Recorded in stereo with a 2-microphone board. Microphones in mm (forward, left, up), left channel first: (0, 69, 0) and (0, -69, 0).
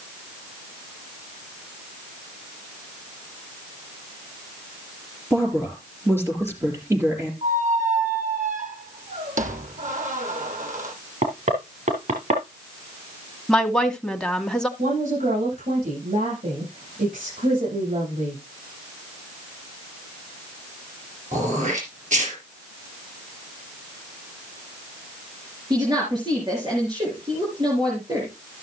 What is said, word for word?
Barbara, was the whispered, eager answer. My wife, madame, has... One was a girl of twenty, laughing, exquisitely lovely. He did not perceive this, and in truth, he looked no more than thirty.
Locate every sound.
5.3 s a woman speaking: 15° right (ahead or behind), 4.5 m
7.4 s a squeak: 75° right (ahead or behind), 1.3 m
11.2 s knocking: 65° right (ahead or behind), 3 m
13.5 s a woman speaking: 5° left (ahead or behind), 1.1 m
14.8 s a woman speaking: 80° right, 9.5 m
21.3 s throat clearing: 65° right (ahead or behind), 4 m
25.7 s a woman speaking: 30° right (ahead or behind), 3.5 m